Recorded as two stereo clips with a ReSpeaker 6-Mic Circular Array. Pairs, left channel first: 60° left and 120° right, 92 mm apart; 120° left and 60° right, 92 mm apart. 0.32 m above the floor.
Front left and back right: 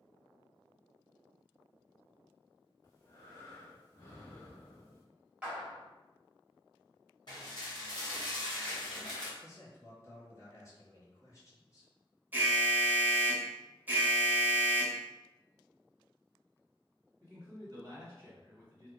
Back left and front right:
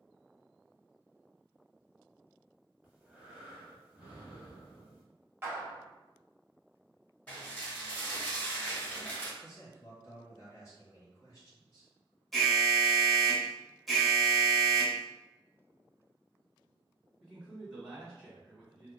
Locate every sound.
2.8 s breathing: 15° left, 0.7 m
5.4 s a clap: 60° right, 1.1 m
7.3 s dishes clattering: 50° left, 1.1 m
9.4 s a man speaking: 95° left, 1.1 m
12.3 s an alarm: 155° right, 0.8 m
17.2 s a man speaking: 160° right, 1.7 m